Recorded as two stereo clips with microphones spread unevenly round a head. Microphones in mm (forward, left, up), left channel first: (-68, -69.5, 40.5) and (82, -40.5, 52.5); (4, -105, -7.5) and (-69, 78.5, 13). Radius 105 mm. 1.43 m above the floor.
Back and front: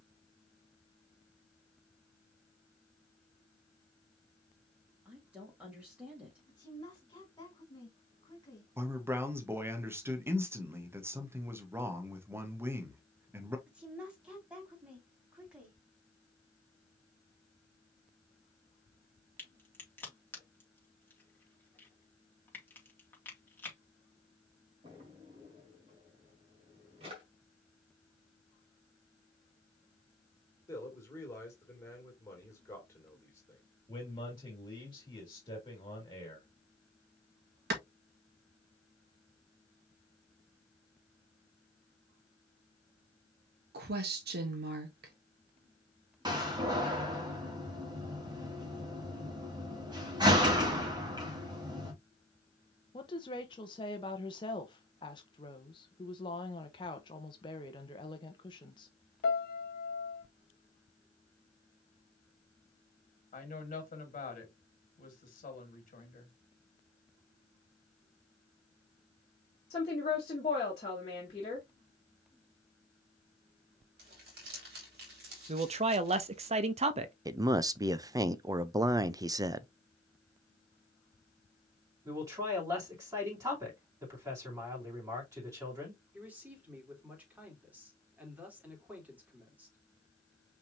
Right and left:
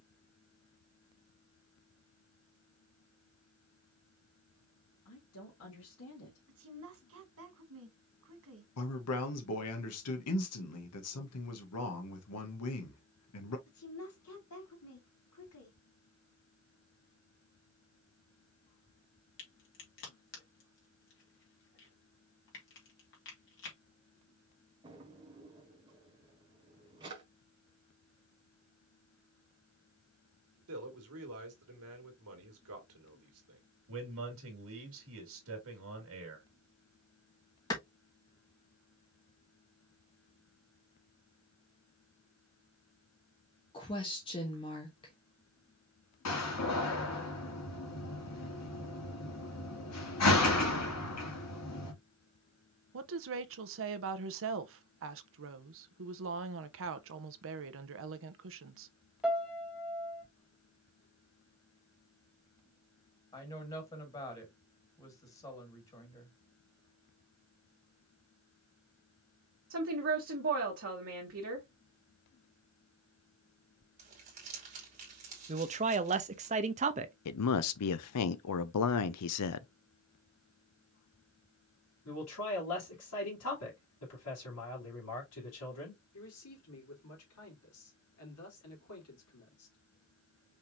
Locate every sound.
5.0 s a woman speaking: 70° right, 2.5 m
6.5 s a woman speaking: 125° left, 2.5 m
8.8 s a man speaking: 65° right, 1.1 m
13.7 s a woman speaking: 70° right, 3 m
19.4 s a crack: 90° right, 2 m
24.8 s a drawer: 60° left, 1.5 m
30.7 s a man speaking: 115° left, 2 m
33.9 s a man speaking: 125° left, 2 m
37.7 s a clap: 5° left, 1.2 m
43.7 s a woman speaking: straight ahead, 0.9 m
46.2 s a door slam: 55° right, 2 m
52.9 s a woman speaking: 120° left, 0.7 m
59.2 s a piano: 165° right, 1.1 m
63.3 s a woman speaking: 130° right, 1.9 m
69.7 s a woman speaking: 125° left, 1.4 m
74.0 s crumpling: 50° left, 2.5 m
75.5 s a man speaking: 55° left, 0.5 m
77.2 s a man speaking: 60° right, 0.5 m
82.0 s a man speaking: 55° right, 3 m
86.1 s a man speaking: 70° right, 3 m